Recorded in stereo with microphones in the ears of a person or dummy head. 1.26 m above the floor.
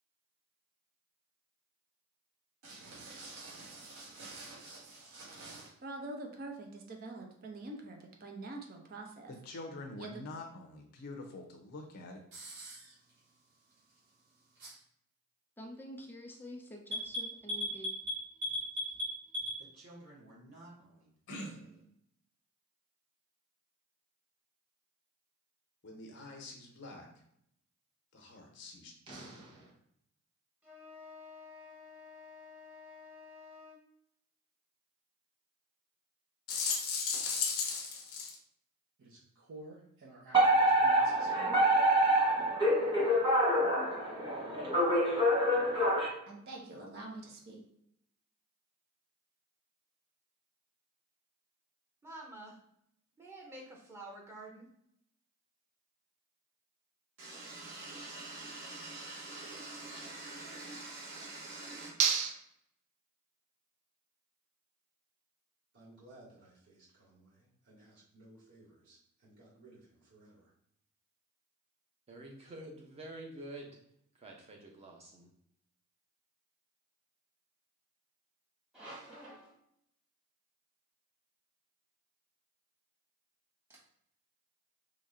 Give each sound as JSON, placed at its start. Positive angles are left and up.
{"t": 2.6, "sound": "crumpling", "side_deg": -70, "distance_m": 1.2}
{"t": 5.8, "sound": "a woman speaking", "side_deg": -40, "distance_m": 0.6}
{"t": 9.3, "sound": "a man speaking", "side_deg": 60, "distance_m": 0.6}
{"t": 12.3, "sound": "a hiss", "side_deg": -65, "distance_m": 1.4}
{"t": 15.6, "sound": "a woman speaking", "side_deg": 15, "distance_m": 0.7}
{"t": 16.9, "sound": "an alarm", "side_deg": -60, "distance_m": 1.7}
{"t": 19.6, "sound": "a man speaking", "side_deg": -50, "distance_m": 1.3}
{"t": 21.3, "sound": "throat clearing", "side_deg": 80, "distance_m": 0.8}
{"t": 25.8, "sound": "a man speaking", "side_deg": 65, "distance_m": 1.0}
{"t": 29.1, "sound": "an explosion", "side_deg": -25, "distance_m": 0.9}
{"t": 30.6, "sound": "a flute", "side_deg": -10, "distance_m": 0.9}
{"t": 36.5, "sound": "a rattle", "side_deg": 80, "distance_m": 0.8}
{"t": 39.0, "sound": "a man speaking", "side_deg": -80, "distance_m": 0.9}
{"t": 40.3, "sound": "a fire alarm", "side_deg": -20, "distance_m": 1.3}
{"t": 46.3, "sound": "a woman speaking", "side_deg": -55, "distance_m": 1.2}
{"t": 52.0, "sound": "a woman speaking", "side_deg": -15, "distance_m": 0.7}
{"t": 57.2, "sound": "a running tap", "side_deg": -70, "distance_m": 1.7}
{"t": 62.0, "sound": "a clap", "side_deg": -40, "distance_m": 0.6}
{"t": 65.7, "sound": "a man speaking", "side_deg": -65, "distance_m": 2.0}
{"t": 72.1, "sound": "a woman speaking", "side_deg": -30, "distance_m": 0.7}
{"t": 78.7, "sound": "a squeak", "side_deg": -5, "distance_m": 1.8}
{"t": 83.7, "sound": "tapping", "side_deg": -15, "distance_m": 1.0}